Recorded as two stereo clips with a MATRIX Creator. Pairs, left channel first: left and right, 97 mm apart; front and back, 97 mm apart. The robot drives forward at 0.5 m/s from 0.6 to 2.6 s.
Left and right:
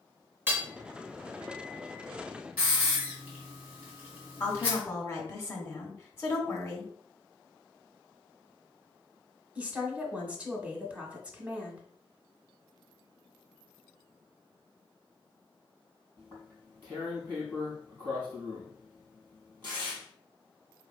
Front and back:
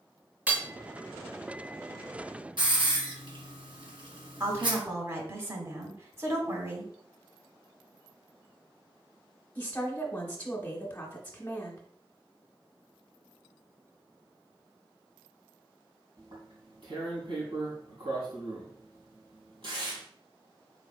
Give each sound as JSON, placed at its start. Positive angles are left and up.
{"t": 0.5, "sound": "hammering", "azimuth_deg": -130, "distance_m": 0.7}
{"t": 2.6, "sound": "a hiss", "azimuth_deg": -165, "distance_m": 2.5}
{"t": 4.4, "sound": "a woman speaking", "azimuth_deg": 135, "distance_m": 1.2}
{"t": 9.6, "sound": "a woman speaking", "azimuth_deg": -35, "distance_m": 1.0}
{"t": 16.2, "sound": "tearing paper", "azimuth_deg": 165, "distance_m": 2.5}